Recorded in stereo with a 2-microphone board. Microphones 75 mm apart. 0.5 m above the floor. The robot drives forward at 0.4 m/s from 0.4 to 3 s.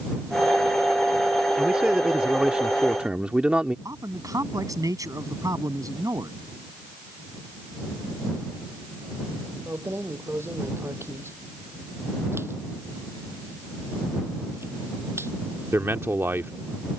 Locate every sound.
1.6 s a man speaking: 10° right (ahead or behind); by 3.8 s 15° right (ahead or behind)
3.9 s a man speaking: 50° right (ahead or behind)
9.7 s keys jangling: 35° right (ahead or behind)
15.7 s a man speaking: 35° right (ahead or behind)